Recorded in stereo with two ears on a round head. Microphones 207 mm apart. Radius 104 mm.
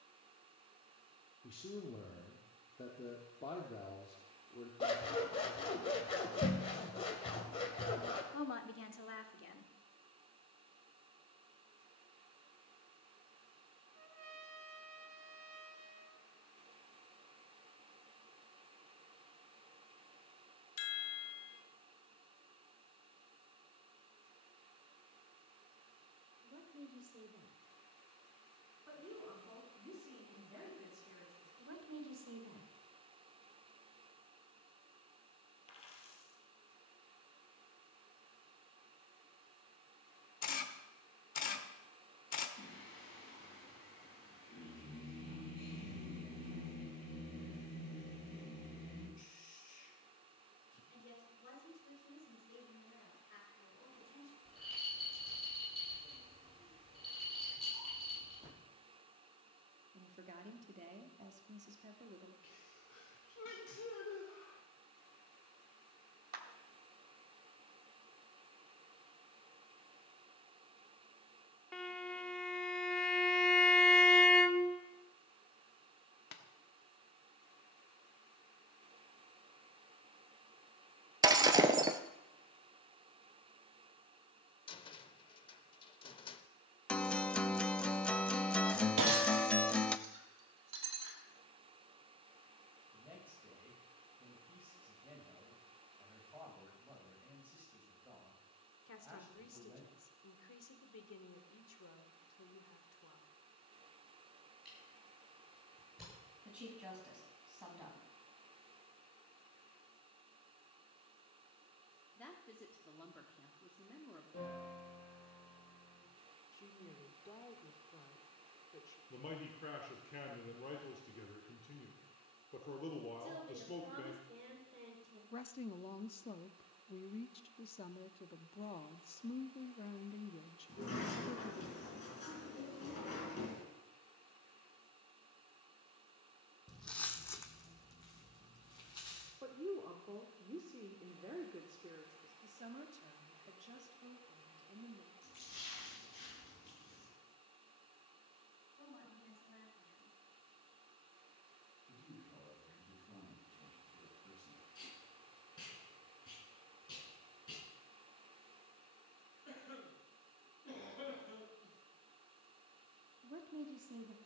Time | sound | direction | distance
1.4 | a man speaking | 25° left (ahead or behind) | 1.2 m
4.8 | scissors | 25° left (ahead or behind) | 2.0 m
8.3 | a woman speaking | 60° left (ahead or behind) | 1.3 m
13.9 | a trumpet | 35° right (ahead or behind) | 2 m
20.8 | a chime | 65° left (ahead or behind) | 0.7 m
26.4 | a woman speaking | 40° right (ahead or behind) | 1.9 m
28.9 | a woman speaking | centre (ahead or behind) | 6.5 m
31.6 | a woman speaking | 60° right (ahead or behind) | 2 m
35.7 | a dropped coin | 25° left (ahead or behind) | 2 m
40.4 | a camera shutter | 40° left (ahead or behind) | 1.1 m
42.6 | singing | 30° left (ahead or behind) | 9 m
49.2 | a man speaking | 35° left (ahead or behind) | 5 m
50.9 | a woman speaking | 40° left (ahead or behind) | 7.5 m
54.5 | a rattle | centre (ahead or behind) | 7.5 m
59.9 | a woman speaking | 35° right (ahead or behind) | 1.3 m
62.4 | a sneeze | 65° left (ahead or behind) | 1.9 m
66.3 | a clap | 45° right (ahead or behind) | 1.2 m
71.7 | a violin | 5° left (ahead or behind) | 0.6 m
76.3 | tapping | 45° left (ahead or behind) | 1.2 m
81.2 | breaking glass | 15° right (ahead or behind) | 0.7 m
84.7 | a cupboard door | 25° left (ahead or behind) | 0.6 m
86.9 | a guitar | 5° left (ahead or behind) | 0.5 m
89.0 | breaking glass | 60° right (ahead or behind) | 2 m
92.9 | a man speaking | 10° right (ahead or behind) | 4 m
98.9 | a woman speaking | 65° left (ahead or behind) | 1.5 m
104.7 | a camera shutter | centre (ahead or behind) | 9 m
106.5 | a woman speaking | 5° right (ahead or behind) | 4.5 m
112.2 | a woman speaking | 5° left (ahead or behind) | 1.2 m
114.3 | a piano | 30° left (ahead or behind) | 6.5 m
116.5 | a woman speaking | 15° left (ahead or behind) | 1.3 m
119.1 | a man speaking | 35° left (ahead or behind) | 1.3 m
123.2 | a woman speaking | 30° right (ahead or behind) | 2 m
125.3 | a woman speaking | 25° left (ahead or behind) | 0.7 m
130.7 | a sliding door | 30° left (ahead or behind) | 4 m
136.7 | footsteps | centre (ahead or behind) | 0.8 m
139.4 | a woman speaking | 20° right (ahead or behind) | 1.2 m
142.4 | a woman speaking | 30° right (ahead or behind) | 1.3 m
145.2 | a splash | 25° left (ahead or behind) | 9 m
148.8 | a woman speaking | 45° left (ahead or behind) | 5.5 m
151.9 | a man speaking | 5° left (ahead or behind) | 6 m
154.8 | tape being pulled | 20° left (ahead or behind) | 5 m
159.4 | a cough | 30° left (ahead or behind) | 8.5 m
163.2 | a woman speaking | 40° right (ahead or behind) | 1.1 m